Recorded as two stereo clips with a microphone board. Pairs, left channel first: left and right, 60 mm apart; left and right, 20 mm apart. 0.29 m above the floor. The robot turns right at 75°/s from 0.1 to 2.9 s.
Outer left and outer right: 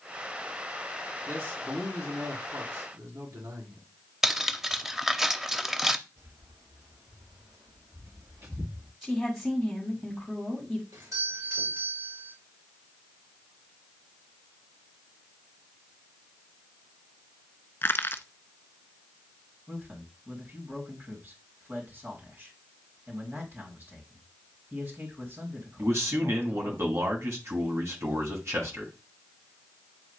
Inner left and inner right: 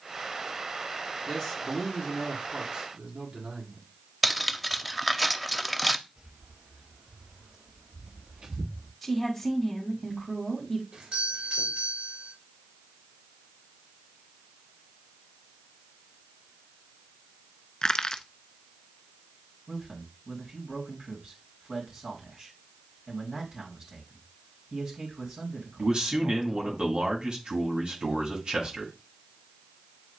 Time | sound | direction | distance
1.3 | a man speaking | 135° left | 3.5 m
4.2 | cutlery clinking | 10° right (ahead or behind) | 0.6 m
6.2 | footsteps | 85° right | 4 m
9.0 | a woman speaking | centre (ahead or behind) | 2 m
10.9 | a doorbell | 75° right (ahead or behind) | 5 m
17.8 | crushing | 40° left (ahead or behind) | 0.5 m
19.7 | a man speaking | 35° right (ahead or behind) | 3.5 m
25.8 | a man speaking | 50° right (ahead or behind) | 2 m